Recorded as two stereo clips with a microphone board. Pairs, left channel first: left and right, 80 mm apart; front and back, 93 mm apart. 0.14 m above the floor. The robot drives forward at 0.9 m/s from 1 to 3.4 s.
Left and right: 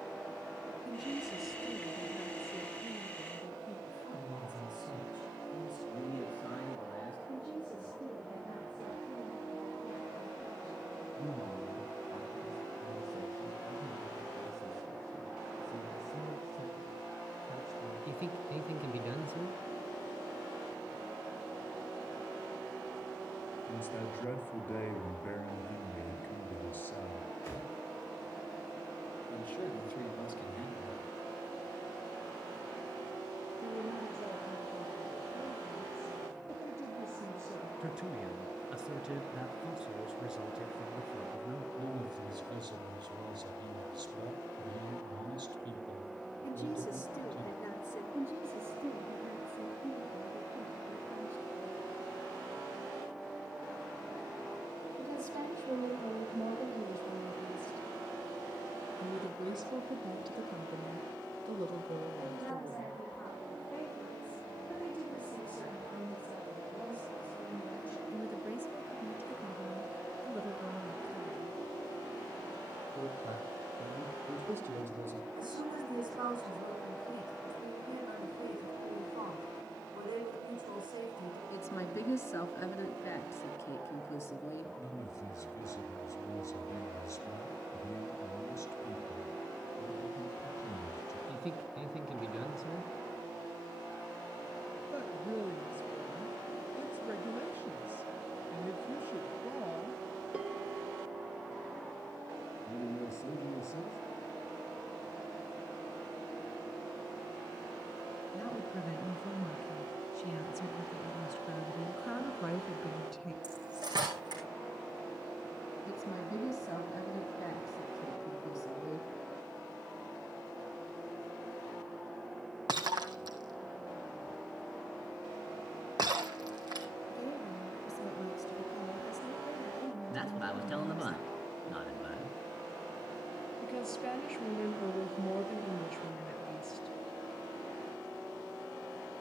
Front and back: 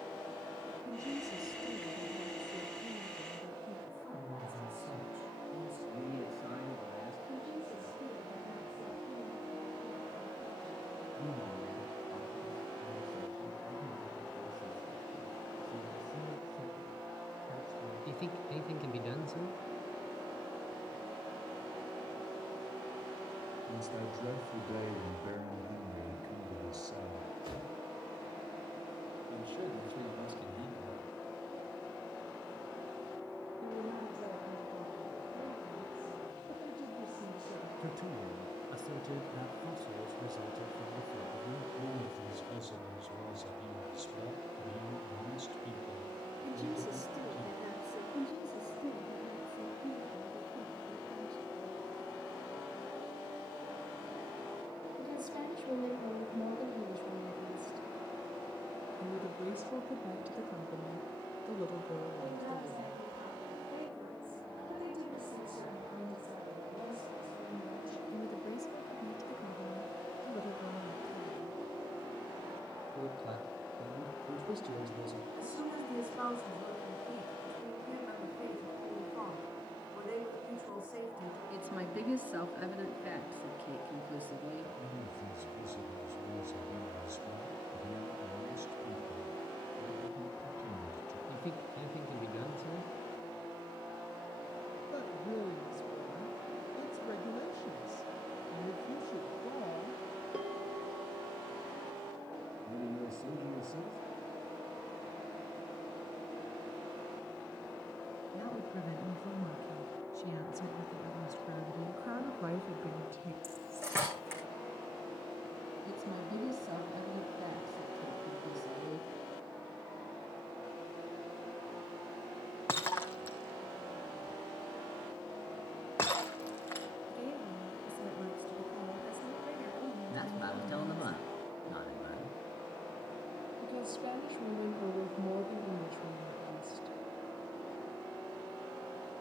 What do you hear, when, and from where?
0.8 s a woman speaking: 175° right, 1.7 m; by 3.8 s straight behind, 3.5 m
3.9 s a woman speaking: 110° right, 8 m
5.9 s a man speaking: 145° left, 2.5 m
7.3 s a woman speaking: 165° right, 7.5 m
11.2 s a man speaking: 135° right, 8.5 m
18.1 s a man speaking: 70° right, 1.2 m
23.7 s a man speaking: 145° left, 2.5 m
27.4 s a whoosh: 155° left, 6.5 m
29.3 s a man speaking: 155° left, 3 m
33.6 s a woman speaking: 145° right, 4 m
37.8 s a man speaking: 165° right, 1.5 m
41.8 s a man speaking: 95° right, 4 m
46.4 s a woman speaking: 140° left, 2.5 m
48.1 s a woman speaking: 145° right, 2.5 m
55.0 s a woman speaking: 140° right, 6.5 m
59.0 s a woman speaking: 105° right, 4 m
62.2 s a woman speaking: 160° left, 6.5 m
68.1 s a woman speaking: 35° right, 1.8 m
73.0 s a man speaking: 150° right, 4 m
75.3 s a woman speaking: 110° right, 10 m
81.5 s a woman speaking: 120° left, 1.6 m
84.8 s a man speaking: 130° left, 2.5 m
91.3 s a man speaking: 20° right, 1.1 m
94.9 s a woman speaking: 35° right, 2.0 m
100.3 s a bell: 130° right, 0.8 m
102.7 s a man speaking: 135° left, 3.5 m
108.3 s a woman speaking: 20° left, 1.9 m
111.9 s a woman speaking: 170° left, 1.3 m
113.4 s cutlery clinking: 115° right, 5 m
115.8 s a woman speaking: 145° left, 5 m
122.7 s breaking glass: 65° right, 1.5 m
127.1 s a woman speaking: 115° left, 2 m
130.1 s a man speaking: 10° right, 2.0 m
133.6 s a woman speaking: 170° left, 2 m